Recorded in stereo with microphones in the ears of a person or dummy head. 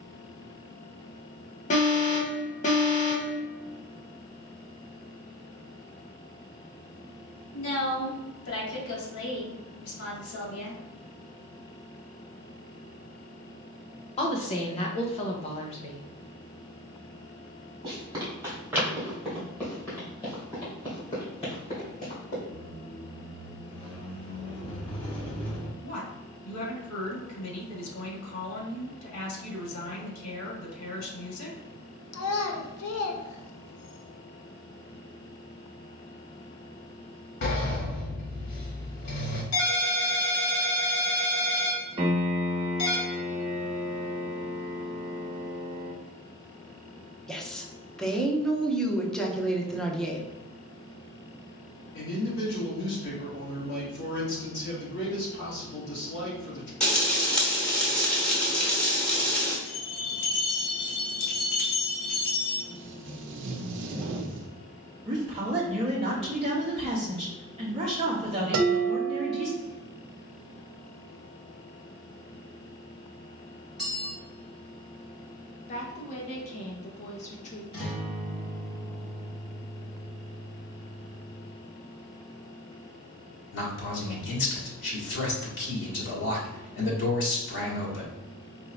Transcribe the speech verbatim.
No, but I could go sleep, responded Sylvia. All the same, that old fellow bothers me. What? You haven't heard of a committee that is going to call on you to ask you to resign the care of the parish music? Yes. They know you, ejaculated Thénardier. An individual newspaper owner might, for instance, have the greatest possible dislike for the... Ruth Pollitt nearly knocked me down in the passage and rushed off without even the ordinary decency. Back the way they came, the boys retreated. Not pausing an instant, she thrust the key into the lock, and the door sprang open.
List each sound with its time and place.
1.7 s an alarm: 40° left (ahead or behind), 1.0 m
7.5 s a woman speaking: 70° left (ahead or behind), 1.8 m
14.2 s a woman speaking: 30° left (ahead or behind), 0.8 m
17.8 s running footsteps: 20° right (ahead or behind), 1.9 m; by 22.4 s 40° left (ahead or behind), 3 m
22.5 s a squeak: 25° left (ahead or behind), 1.4 m
25.8 s a woman speaking: 85° left, 1.7 m
32.1 s a child speaking: 80° left, 0.6 m
37.4 s a sliding door: 50° left (ahead or behind), 1.4 m
39.5 s a ringtone: 75° left (ahead or behind), 1.5 m
42.0 s a piano: 30° right (ahead or behind), 0.9 m
47.3 s a woman speaking: centre (ahead or behind), 0.7 m
51.9 s a man speaking: 60° left (ahead or behind), 1.9 m
56.8 s frying: 5° left (ahead or behind), 0.9 m
59.7 s a bell: 60° left (ahead or behind), 0.9 m
62.7 s tape being pulled: 70° right (ahead or behind), 0.6 m
65.0 s a woman speaking: 30° right (ahead or behind), 1.2 m
68.5 s dishes clattering: 80° right, 0.9 m
73.8 s a bell: centre (ahead or behind), 1.6 m
75.7 s a woman speaking: 35° left (ahead or behind), 0.7 m
77.7 s a guitar: 30° left (ahead or behind), 2.0 m
83.5 s a man speaking: 65° left (ahead or behind), 1.8 m